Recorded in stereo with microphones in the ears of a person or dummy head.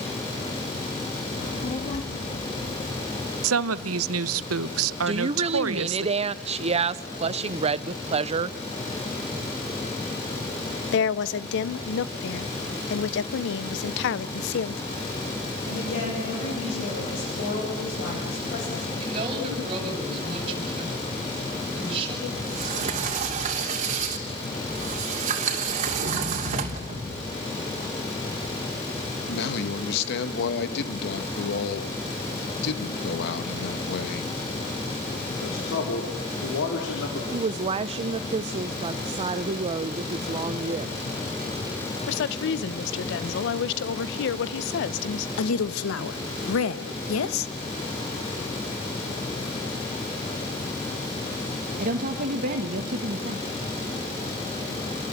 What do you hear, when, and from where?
1.4 s a child speaking: 45° left (ahead or behind), 1.7 m; by 3.3 s 20° left (ahead or behind), 3.5 m
3.4 s a woman speaking: 80° right, 1.0 m
5.1 s a woman speaking: 35° right (ahead or behind), 0.7 m
10.9 s a woman speaking: 65° left (ahead or behind), 0.8 m
15.7 s a woman speaking: 70° left (ahead or behind), 8.5 m
19.0 s a woman speaking: 30° right (ahead or behind), 9 m
22.3 s a sliding door: 40° right (ahead or behind), 2.5 m
29.3 s a man speaking: 60° left (ahead or behind), 1.8 m
35.4 s a man speaking: 70° left (ahead or behind), 4 m
37.3 s a woman speaking: 30° right (ahead or behind), 0.6 m
42.1 s a woman speaking: 70° left (ahead or behind), 0.9 m
45.4 s a woman speaking: 80° left, 1.4 m
51.8 s a woman speaking: 45° right (ahead or behind), 1.7 m